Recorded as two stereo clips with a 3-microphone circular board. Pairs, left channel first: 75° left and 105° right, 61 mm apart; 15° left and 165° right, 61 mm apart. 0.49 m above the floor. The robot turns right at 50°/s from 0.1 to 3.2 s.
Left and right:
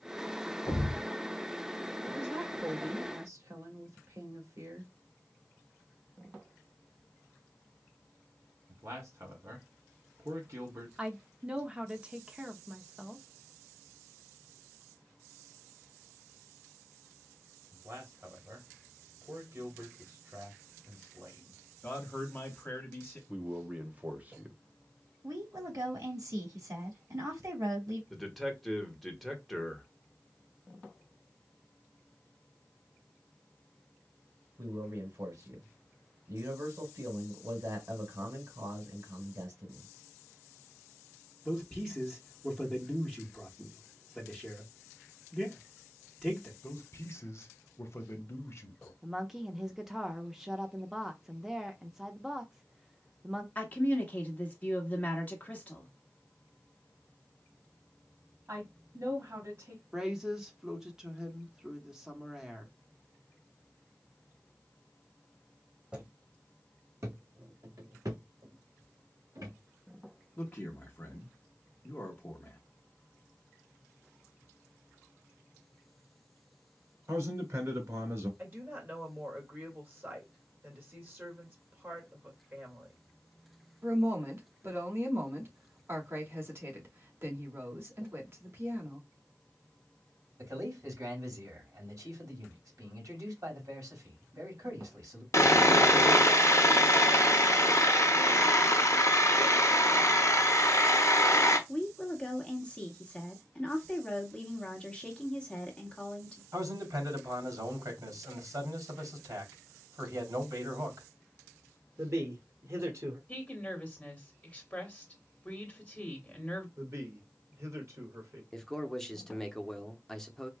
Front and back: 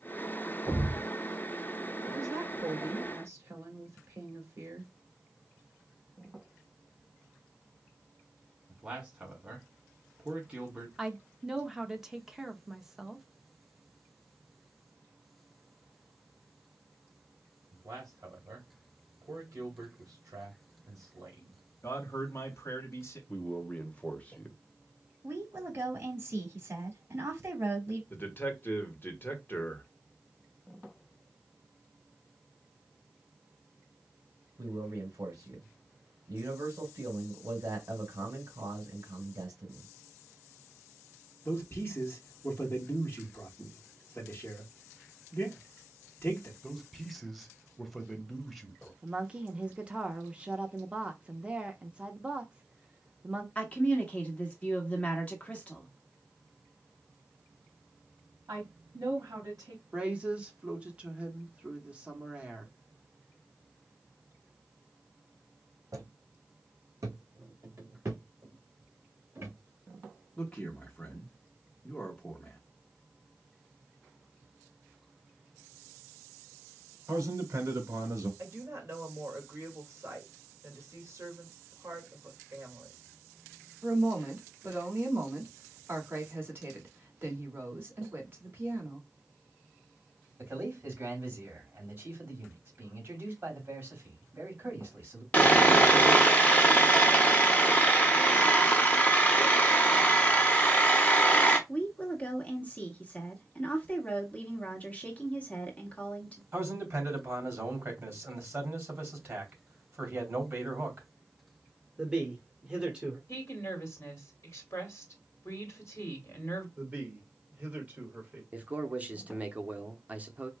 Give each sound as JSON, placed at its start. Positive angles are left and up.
{"t": 0.7, "sound": "a thud", "azimuth_deg": 65, "distance_m": 1.1}
{"t": 2.0, "sound": "a woman speaking", "azimuth_deg": 170, "distance_m": 2.0}
{"t": 8.7, "sound": "a man speaking", "azimuth_deg": -95, "distance_m": 1.9}
{"t": 11.0, "sound": "a woman speaking", "azimuth_deg": -105, "distance_m": 0.6}
{"t": 17.7, "sound": "a man speaking", "azimuth_deg": -150, "distance_m": 1.7}
{"t": 21.8, "sound": "a man speaking", "azimuth_deg": 35, "distance_m": 1.5}
{"t": 23.3, "sound": "a man speaking", "azimuth_deg": -45, "distance_m": 1.0}
{"t": 25.2, "sound": "a woman speaking", "azimuth_deg": -115, "distance_m": 3.5}
{"t": 28.1, "sound": "a man speaking", "azimuth_deg": -15, "distance_m": 1.2}
{"t": 34.6, "sound": "a man speaking", "azimuth_deg": -135, "distance_m": 3.0}
{"t": 41.5, "sound": "a man speaking", "azimuth_deg": 5, "distance_m": 1.1}
{"t": 46.6, "sound": "a man speaking", "azimuth_deg": 105, "distance_m": 1.0}
{"t": 49.0, "sound": "a woman speaking", "azimuth_deg": -175, "distance_m": 0.6}
{"t": 53.5, "sound": "a woman speaking", "azimuth_deg": 50, "distance_m": 1.4}
{"t": 58.5, "sound": "a woman speaking", "azimuth_deg": -150, "distance_m": 2.5}
{"t": 59.9, "sound": "a woman speaking", "azimuth_deg": -165, "distance_m": 1.1}
{"t": 65.9, "sound": "footsteps", "azimuth_deg": -175, "distance_m": 1.1}
{"t": 70.4, "sound": "a man speaking", "azimuth_deg": 70, "distance_m": 1.1}
{"t": 77.1, "sound": "a man speaking", "azimuth_deg": -135, "distance_m": 2.5}
{"t": 78.4, "sound": "a woman speaking", "azimuth_deg": -145, "distance_m": 1.8}
{"t": 83.8, "sound": "a woman speaking", "azimuth_deg": -130, "distance_m": 1.7}
{"t": 90.4, "sound": "a man speaking", "azimuth_deg": -125, "distance_m": 3.0}
{"t": 95.3, "sound": "sawing", "azimuth_deg": 75, "distance_m": 0.9}
{"t": 101.7, "sound": "a woman speaking", "azimuth_deg": 35, "distance_m": 1.4}
{"t": 106.5, "sound": "a man speaking", "azimuth_deg": -120, "distance_m": 2.5}
{"t": 112.0, "sound": "a man speaking", "azimuth_deg": -95, "distance_m": 1.1}
{"t": 113.3, "sound": "a woman speaking", "azimuth_deg": 15, "distance_m": 1.6}
{"t": 116.8, "sound": "a man speaking", "azimuth_deg": -110, "distance_m": 1.6}
{"t": 118.5, "sound": "a man speaking", "azimuth_deg": 155, "distance_m": 0.8}